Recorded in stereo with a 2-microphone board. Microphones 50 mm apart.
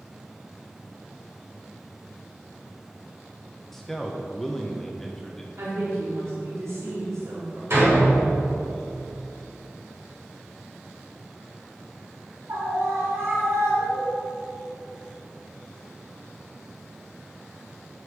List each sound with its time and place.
3.7 s a man speaking: 5° left (ahead or behind), 1.1 m
5.6 s a woman speaking: 65° right (ahead or behind), 4 m
7.7 s a door slam: 55° right (ahead or behind), 3.5 m
12.5 s a scream: 60° right (ahead or behind), 2.5 m